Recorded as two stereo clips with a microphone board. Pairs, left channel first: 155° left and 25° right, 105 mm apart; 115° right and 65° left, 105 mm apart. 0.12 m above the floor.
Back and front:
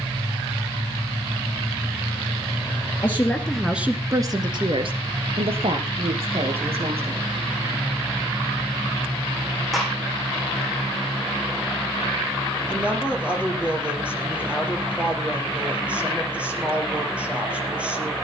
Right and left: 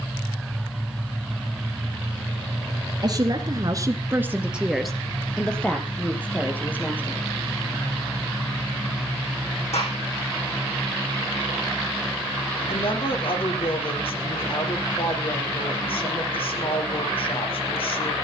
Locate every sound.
3.0 s a woman speaking: 95° left, 2 m; by 7.2 s 40° right, 5.5 m
9.7 s a gunshot: 110° right, 6 m
12.7 s a woman speaking: 100° right, 3.5 m